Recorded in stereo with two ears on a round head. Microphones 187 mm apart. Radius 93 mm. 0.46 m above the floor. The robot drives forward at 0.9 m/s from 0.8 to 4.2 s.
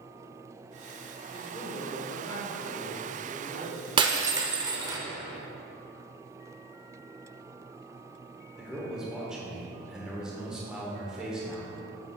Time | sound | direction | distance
1.3 | a man speaking | 25° left (ahead or behind) | 1.3 m
4.0 | breaking glass | 25° right (ahead or behind) | 0.6 m
8.6 | a man speaking | 5° right (ahead or behind) | 1.2 m